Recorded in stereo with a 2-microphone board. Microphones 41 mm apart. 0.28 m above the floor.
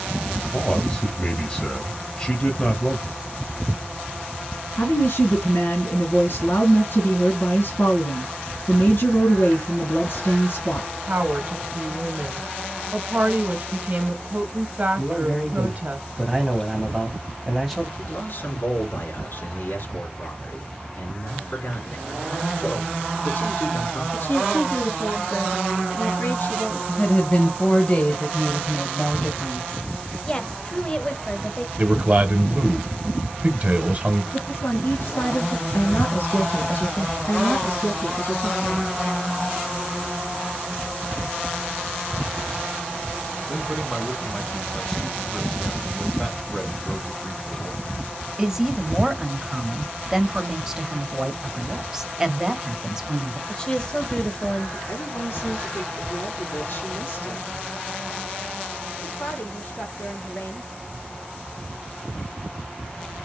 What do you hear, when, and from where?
0.4 s a man speaking: 25° left (ahead or behind), 1.1 m
4.8 s a woman speaking: 60° left (ahead or behind), 3 m
11.1 s a woman speaking: 40° right (ahead or behind), 1.2 m
15.0 s a man speaking: 5° left (ahead or behind), 1.6 m
18.0 s a man speaking: 55° left (ahead or behind), 3.5 m
24.1 s a woman speaking: 55° left (ahead or behind), 3.5 m
26.9 s a woman speaking: 30° left (ahead or behind), 1.2 m
30.3 s a woman speaking: 25° left (ahead or behind), 0.9 m
31.8 s a man speaking: 30° right (ahead or behind), 1.1 m
34.3 s a woman speaking: 60° left (ahead or behind), 1.9 m
35.7 s a woman speaking: 60° left (ahead or behind), 3.5 m
37.3 s a woman speaking: 60° left (ahead or behind), 2 m
43.5 s a man speaking: 20° left (ahead or behind), 1.5 m
48.4 s a woman speaking: 10° right (ahead or behind), 1.0 m
53.5 s a woman speaking: 20° left (ahead or behind), 1.1 m
54.9 s a woman speaking: 65° left (ahead or behind), 3 m
59.0 s a woman speaking: 50° left (ahead or behind), 2.5 m